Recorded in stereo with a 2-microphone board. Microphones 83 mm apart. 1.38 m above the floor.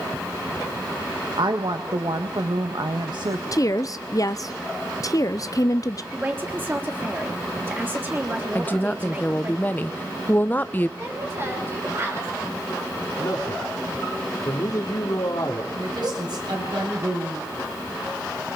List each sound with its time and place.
1.4 s a woman speaking: 65° right (ahead or behind), 1.7 m
3.5 s a woman speaking: 45° left (ahead or behind), 0.7 m
6.1 s a man speaking: 25° right (ahead or behind), 3.5 m
8.6 s a woman speaking: 25° left (ahead or behind), 0.9 m
11.0 s a woman speaking: 30° right (ahead or behind), 6.5 m
13.2 s a man speaking: 55° left (ahead or behind), 3 m
15.7 s a woman speaking: 65° right (ahead or behind), 10 m